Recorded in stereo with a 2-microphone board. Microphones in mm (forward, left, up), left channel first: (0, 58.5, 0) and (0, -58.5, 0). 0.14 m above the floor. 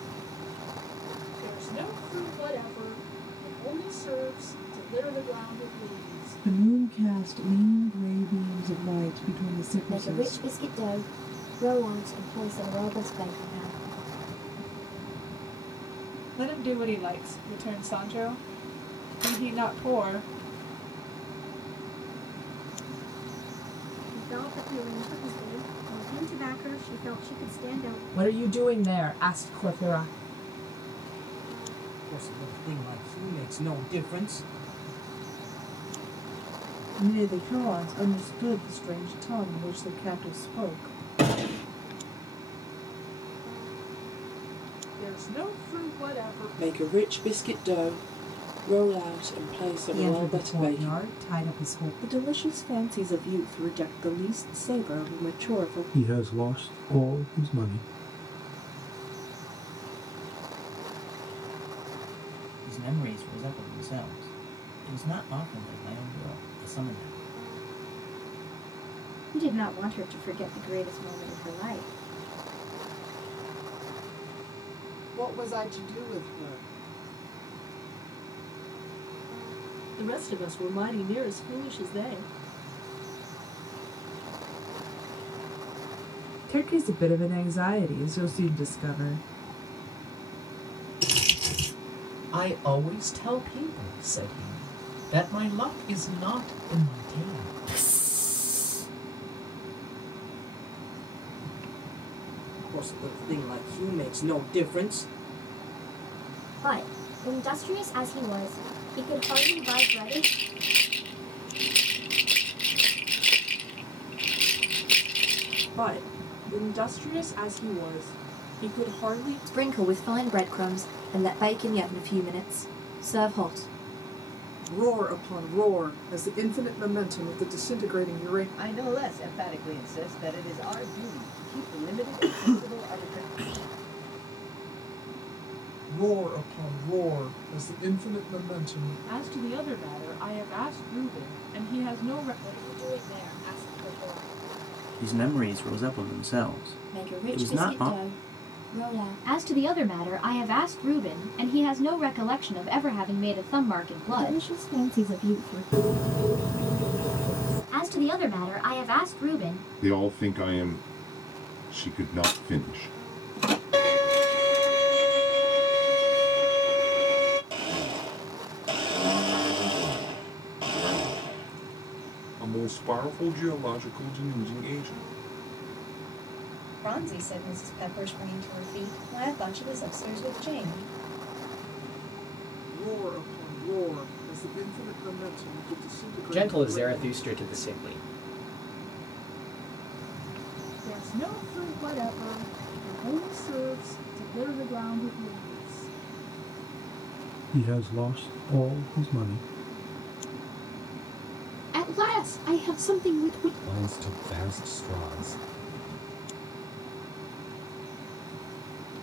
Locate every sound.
1.4 s a woman speaking: 45° right (ahead or behind), 2.5 m
6.5 s a woman speaking: 25° right (ahead or behind), 1.9 m
9.9 s a woman speaking: 20° right (ahead or behind), 1.4 m
16.4 s a woman speaking: 55° right (ahead or behind), 2.5 m
19.2 s a camera shutter: 45° right (ahead or behind), 1.0 m
24.1 s a woman speaking: 25° right (ahead or behind), 1.6 m
28.1 s a woman speaking: 25° left (ahead or behind), 1.4 m
32.1 s a man speaking: 45° right (ahead or behind), 2.5 m
37.0 s a woman speaking: 25° right (ahead or behind), 1.8 m
41.2 s a gunshot: 75° right (ahead or behind), 0.9 m
45.0 s a woman speaking: 30° right (ahead or behind), 1.2 m
46.6 s a woman speaking: 50° right (ahead or behind), 1.6 m
49.9 s a woman speaking: 20° left (ahead or behind), 1.2 m
52.0 s a woman speaking: 35° right (ahead or behind), 1.3 m
55.9 s a man speaking: 20° left (ahead or behind), 1.2 m
62.6 s a man speaking: 55° right (ahead or behind), 2.5 m
69.3 s a woman speaking: 50° right (ahead or behind), 2 m
75.2 s a woman speaking: 40° right (ahead or behind), 2.5 m
80.0 s a woman speaking: 45° right (ahead or behind), 2.5 m
86.5 s a woman speaking: 20° left (ahead or behind), 1.3 m
91.0 s crumpling: 55° right (ahead or behind), 2 m
92.3 s a woman speaking: 50° right (ahead or behind), 2.5 m
97.7 s a hiss: 45° right (ahead or behind), 1.4 m
102.7 s a man speaking: 50° right (ahead or behind), 1.8 m
106.6 s a woman speaking: 30° right (ahead or behind), 1.4 m
109.2 s a rattle: 10° left (ahead or behind), 0.5 m
115.8 s a woman speaking: 30° right (ahead or behind), 1.6 m
119.5 s a woman speaking: 30° right (ahead or behind), 1.5 m
124.7 s a woman speaking: 25° right (ahead or behind), 1.2 m
128.6 s a man speaking: 25° right (ahead or behind), 1.9 m
132.2 s a cough: 20° right (ahead or behind), 1.3 m
135.9 s a woman speaking: 50° right (ahead or behind), 2.5 m
139.1 s a woman speaking: 15° right (ahead or behind), 1.6 m
142.4 s a woman speaking: 45° right (ahead or behind), 2.5 m
145.0 s a man speaking: 15° right (ahead or behind), 1.0 m
146.9 s a woman speaking: 50° right (ahead or behind), 2 m
149.2 s a woman speaking: 30° right (ahead or behind), 2 m
154.1 s a woman speaking: centre (ahead or behind), 1.3 m
155.7 s a bird: 20° left (ahead or behind), 1.5 m
157.7 s a woman speaking: 20° left (ahead or behind), 1.2 m
159.8 s a man speaking: 10° right (ahead or behind), 1.6 m
162.2 s a crack: 55° right (ahead or behind), 2.0 m
163.7 s a violin: 35° right (ahead or behind), 1.9 m
167.5 s a blender: 45° right (ahead or behind), 0.7 m
172.4 s a man speaking: 20° right (ahead or behind), 2.0 m
176.8 s a woman speaking: 50° right (ahead or behind), 2.5 m
182.7 s a woman speaking: 20° right (ahead or behind), 1.9 m
186.3 s a man speaking: centre (ahead or behind), 1.1 m
190.8 s a woman speaking: 20° right (ahead or behind), 1.4 m
197.5 s a man speaking: 15° left (ahead or behind), 1.0 m
201.7 s a man speaking: 40° right (ahead or behind), 2 m
203.7 s a man speaking: 45° right (ahead or behind), 2.5 m